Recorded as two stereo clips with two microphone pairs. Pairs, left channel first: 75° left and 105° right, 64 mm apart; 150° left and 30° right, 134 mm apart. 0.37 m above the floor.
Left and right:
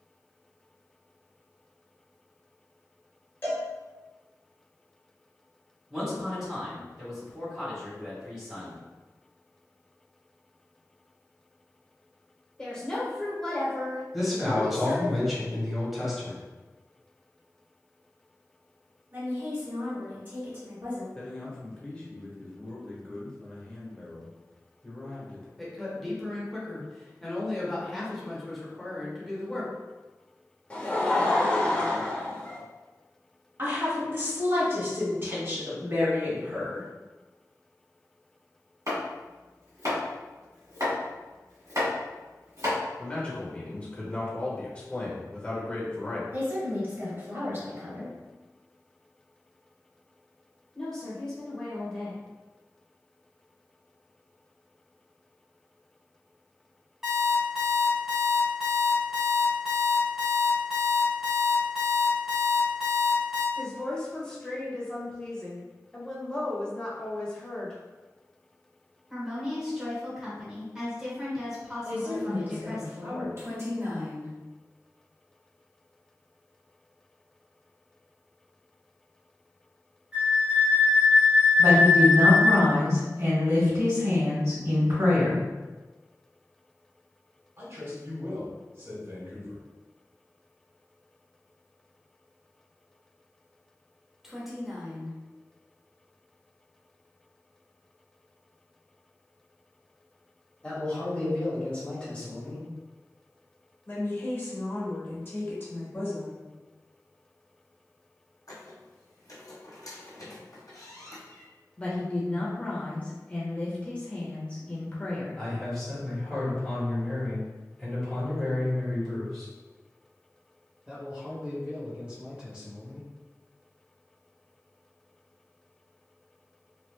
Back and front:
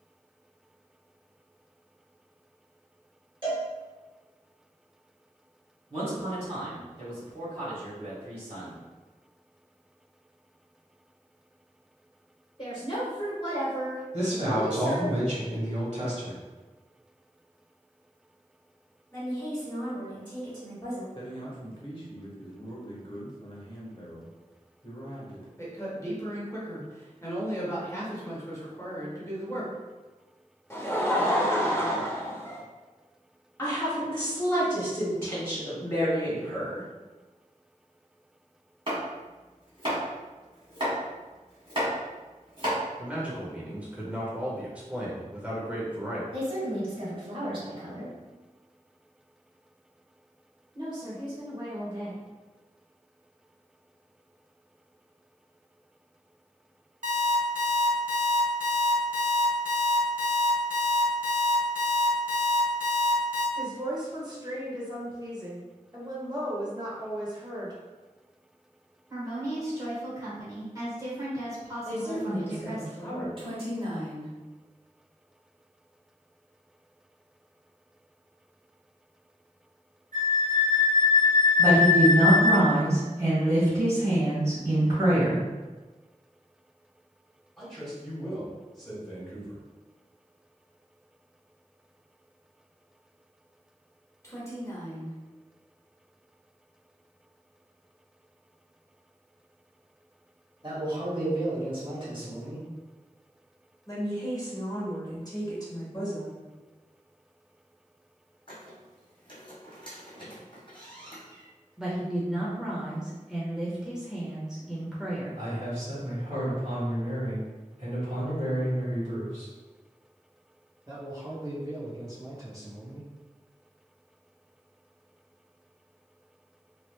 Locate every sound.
3.4 s a cowbell: 20° left, 1.7 m
5.9 s a man speaking: 25° right, 1.7 m
12.6 s a woman speaking: 140° left, 1.2 m
14.1 s a man speaking: 15° right, 1.5 m
19.1 s a woman speaking: 140° right, 1.9 m
21.1 s a man speaking: 140° left, 1.1 m
25.6 s a man speaking: 165° left, 0.9 m
30.7 s laughter: 110° left, 0.8 m
33.6 s a woman speaking: 140° right, 1.9 m
38.9 s chopping: 75° right, 1.6 m
43.0 s a man speaking: 35° left, 0.9 m
46.3 s a woman speaking: 65° right, 1.4 m
50.8 s a woman speaking: straight ahead, 1.1 m
57.0 s an alarm clock: 25° right, 1.5 m
63.6 s a woman speaking: 5° left, 1.1 m
69.1 s a woman speaking: 40° right, 1.3 m
71.8 s a woman speaking: 145° right, 1.5 m
73.4 s a woman speaking: 65° right, 2.0 m
80.1 s a flute: 30° right, 1.6 m
81.6 s a woman speaking: 90° right, 2.0 m
87.6 s a man speaking: 120° right, 1.8 m
94.2 s a woman speaking: straight behind, 0.8 m
100.6 s a man speaking: 10° left, 1.8 m
103.9 s a woman speaking: 105° left, 1.0 m
108.5 s a squeak: 100° left, 1.3 m
111.8 s a woman speaking: 45° left, 0.8 m
115.4 s a man speaking: 10° right, 1.6 m
120.9 s a man speaking: 50° right, 1.5 m